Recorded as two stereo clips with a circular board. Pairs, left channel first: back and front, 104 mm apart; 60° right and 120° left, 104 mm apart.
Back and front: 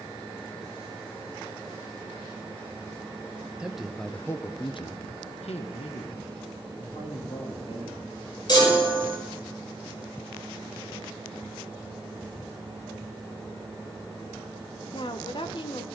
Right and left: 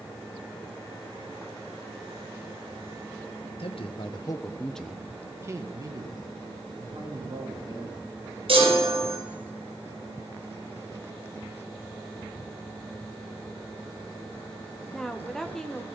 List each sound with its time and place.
3.6 s a man speaking: 80° right, 1.5 m; by 8.2 s 155° left, 4.5 m
8.5 s a chime: 135° left, 5.5 m
14.9 s a woman speaking: 145° right, 1.4 m